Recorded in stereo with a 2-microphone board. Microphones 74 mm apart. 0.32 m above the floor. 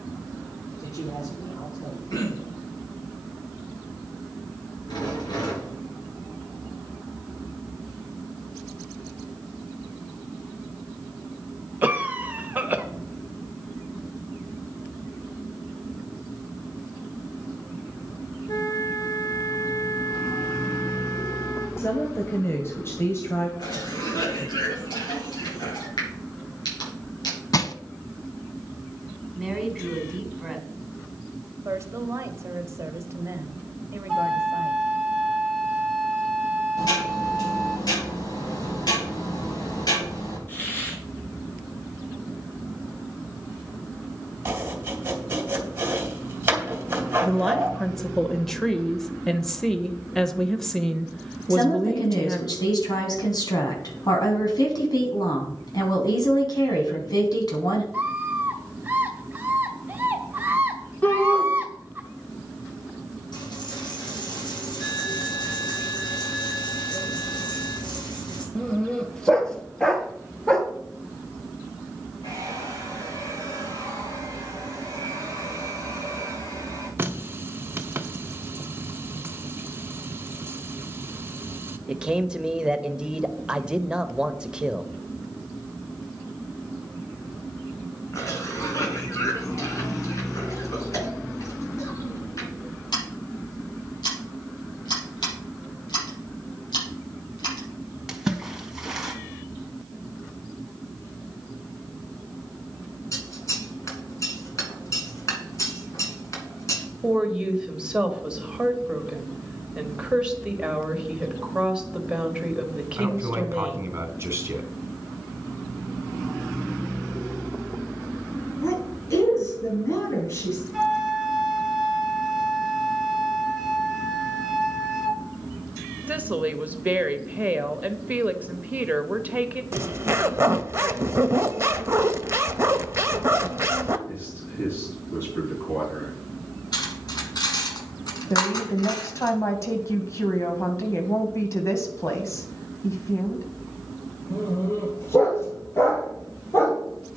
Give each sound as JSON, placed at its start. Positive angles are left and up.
{"t": 0.8, "sound": "a man speaking", "side_deg": 55, "distance_m": 6.0}
{"t": 2.1, "sound": "throat clearing", "side_deg": 60, "distance_m": 3.0}
{"t": 4.9, "sound": "a rattle", "side_deg": 75, "distance_m": 4.5}
{"t": 11.8, "sound": "a cough", "side_deg": -25, "distance_m": 0.9}
{"t": 18.5, "sound": "a flute", "side_deg": 55, "distance_m": 0.9}
{"t": 21.8, "sound": "a woman speaking", "side_deg": 35, "distance_m": 1.5}
{"t": 23.6, "sound": "a cough", "side_deg": 75, "distance_m": 7.5}
{"t": 26.0, "sound": "a crack", "side_deg": 75, "distance_m": 6.0}
{"t": 27.5, "sound": "crushing", "side_deg": 55, "distance_m": 0.7}
{"t": 29.3, "sound": "a woman speaking", "side_deg": 0, "distance_m": 2.5}
{"t": 31.6, "sound": "a woman speaking", "side_deg": -40, "distance_m": 1.2}
{"t": 34.1, "sound": "a flute", "side_deg": 5, "distance_m": 1.9}
{"t": 36.8, "sound": "ticking", "side_deg": 70, "distance_m": 6.5}
{"t": 40.5, "sound": "a hiss", "side_deg": 30, "distance_m": 3.0}
{"t": 44.5, "sound": "chopping", "side_deg": -30, "distance_m": 2.0}
{"t": 47.2, "sound": "a woman speaking", "side_deg": 5, "distance_m": 1.0}
{"t": 51.5, "sound": "a woman speaking", "side_deg": 65, "distance_m": 3.5}
{"t": 57.9, "sound": "a scream", "side_deg": -25, "distance_m": 1.2}
{"t": 61.0, "sound": "a shout", "side_deg": 20, "distance_m": 3.0}
{"t": 63.3, "sound": "a dropped coin", "side_deg": 85, "distance_m": 4.0}
{"t": 68.5, "sound": "a dog barking", "side_deg": 10, "distance_m": 1.4}
{"t": 72.2, "sound": "a hair dryer", "side_deg": 85, "distance_m": 7.0}
{"t": 77.0, "sound": "a running tap", "side_deg": -30, "distance_m": 0.7}
{"t": 81.9, "sound": "a man speaking", "side_deg": -10, "distance_m": 0.9}
{"t": 88.1, "sound": "a cough", "side_deg": 45, "distance_m": 3.5}
{"t": 92.9, "sound": "scissors", "side_deg": 80, "distance_m": 6.0}
{"t": 98.1, "sound": "a splash", "side_deg": -10, "distance_m": 1.9}
{"t": 103.1, "sound": "scissors", "side_deg": 45, "distance_m": 2.5}
{"t": 107.0, "sound": "a woman speaking", "side_deg": -15, "distance_m": 1.7}
{"t": 113.0, "sound": "a man speaking", "side_deg": -35, "distance_m": 2.5}
{"t": 118.6, "sound": "a woman speaking", "side_deg": 45, "distance_m": 5.5}
{"t": 120.7, "sound": "a flute", "side_deg": 0, "distance_m": 3.0}
{"t": 126.1, "sound": "a woman speaking", "side_deg": -25, "distance_m": 0.9}
{"t": 129.7, "sound": "a zipper", "side_deg": -35, "distance_m": 0.6}
{"t": 134.1, "sound": "a man speaking", "side_deg": 35, "distance_m": 4.5}
{"t": 136.7, "sound": "cutlery clinking", "side_deg": 70, "distance_m": 2.0}
{"t": 138.3, "sound": "a woman speaking", "side_deg": 45, "distance_m": 2.0}
{"t": 144.3, "sound": "a dog barking", "side_deg": 40, "distance_m": 3.0}